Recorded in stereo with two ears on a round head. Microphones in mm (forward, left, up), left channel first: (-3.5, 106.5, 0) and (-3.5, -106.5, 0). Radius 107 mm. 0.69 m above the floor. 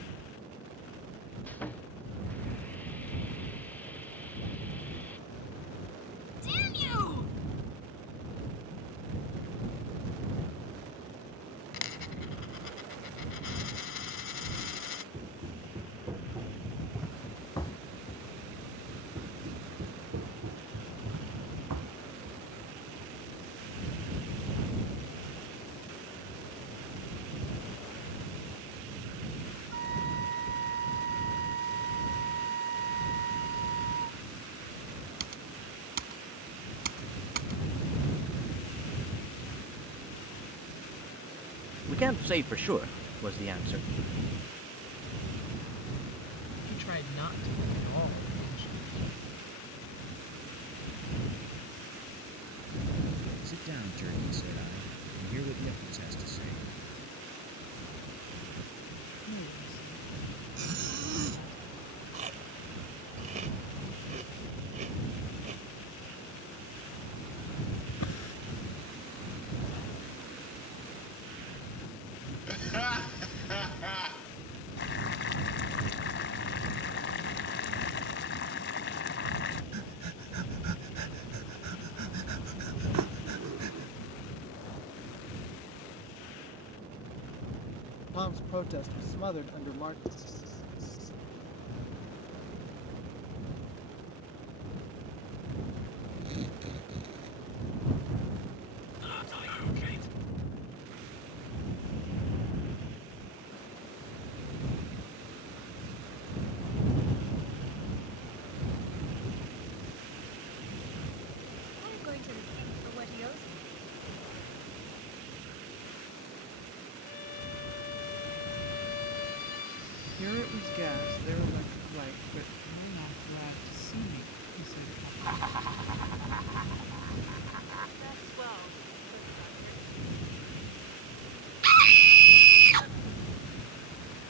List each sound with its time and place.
1.5 s sawing: 5° left (ahead or behind)
6.4 s a shout: 65° left (ahead or behind)
11.7 s a dropped coin: 55° left (ahead or behind)
15.1 s footsteps: 25° right (ahead or behind); by 18.2 s 35° left (ahead or behind)
19.1 s footsteps: 30° right (ahead or behind); by 22.4 s 75° right (ahead or behind)
29.7 s a flute: 50° right (ahead or behind)
35.2 s typing on a keyboard: 40° right (ahead or behind)
41.9 s a man speaking: 10° right (ahead or behind)
46.7 s a woman speaking: 60° left (ahead or behind)
53.4 s a man speaking: 40° right (ahead or behind)
59.3 s a woman speaking: 65° left (ahead or behind)
60.6 s a zipper: 50° right (ahead or behind)
62.1 s chewing: 30° right (ahead or behind)
67.9 s a drawer: 70° left (ahead or behind)
72.5 s laughter: 5° left (ahead or behind)
74.8 s boiling: 50° left (ahead or behind)
79.7 s breathing: 85° right
82.9 s a sliding door: 70° right (ahead or behind)
88.1 s a man speaking: 25° left (ahead or behind)
90.0 s writing: 15° left (ahead or behind)
96.2 s tearing paper: 25° right (ahead or behind)
99.0 s whispering: 65° left (ahead or behind)
111.8 s a woman speaking: 50° right (ahead or behind)
117.0 s a violin: 35° left (ahead or behind)
120.2 s a woman speaking: 40° right (ahead or behind)
122.6 s a woman speaking: 85° left
125.2 s laughter: 15° right (ahead or behind)
128.0 s a woman speaking: 75° right (ahead or behind)
131.6 s a scream: 40° right (ahead or behind)